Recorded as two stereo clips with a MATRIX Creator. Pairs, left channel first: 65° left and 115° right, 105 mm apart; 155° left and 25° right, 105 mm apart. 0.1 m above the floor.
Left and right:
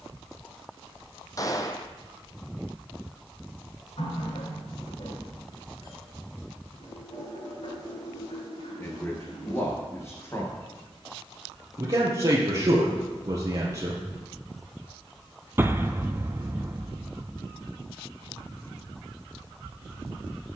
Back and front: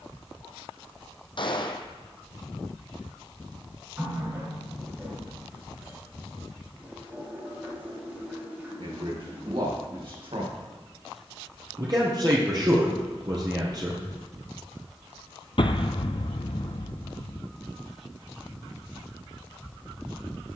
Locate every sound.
1.4 s a gunshot: 120° left, 1.1 m
4.0 s a running tap: 50° left, 5 m
8.8 s a man speaking: 5° left, 4.5 m
11.8 s a man speaking: 60° right, 2.5 m
15.6 s an explosion: 175° right, 0.7 m